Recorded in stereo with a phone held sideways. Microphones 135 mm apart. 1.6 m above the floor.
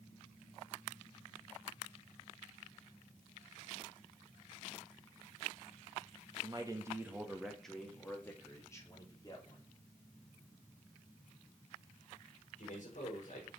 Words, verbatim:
You might indeed hold a rectory or a vicarage when you get one. You may suppose I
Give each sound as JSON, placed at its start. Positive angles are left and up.
{"t": 6.4, "sound": "a man speaking", "side_deg": -35, "distance_m": 1.8}
{"t": 12.6, "sound": "a man speaking", "side_deg": 65, "distance_m": 4.5}